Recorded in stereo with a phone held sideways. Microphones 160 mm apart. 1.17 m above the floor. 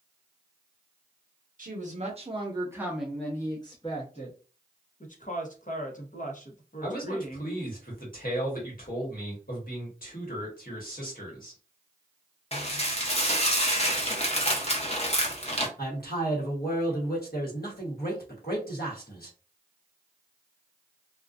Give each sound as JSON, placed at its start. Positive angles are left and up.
{"t": 1.6, "sound": "a woman speaking", "side_deg": -55, "distance_m": 1.0}
{"t": 5.0, "sound": "a woman speaking", "side_deg": 55, "distance_m": 0.7}
{"t": 6.8, "sound": "a man speaking", "side_deg": 65, "distance_m": 1.2}
{"t": 12.5, "sound": "dishes clattering", "side_deg": 40, "distance_m": 0.6}
{"t": 15.8, "sound": "a man speaking", "side_deg": 70, "distance_m": 1.1}